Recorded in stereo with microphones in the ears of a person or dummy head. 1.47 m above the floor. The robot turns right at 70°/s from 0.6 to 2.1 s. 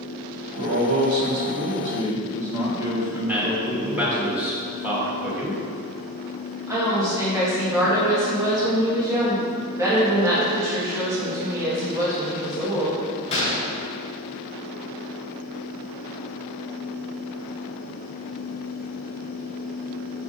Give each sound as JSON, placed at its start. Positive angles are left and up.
{"t": 0.6, "sound": "a man speaking", "azimuth_deg": -125, "distance_m": 1.6}
{"t": 3.3, "sound": "a man speaking", "side_deg": -5, "distance_m": 1.6}
{"t": 6.7, "sound": "a woman speaking", "side_deg": -25, "distance_m": 1.7}
{"t": 13.3, "sound": "a gunshot", "side_deg": 30, "distance_m": 1.1}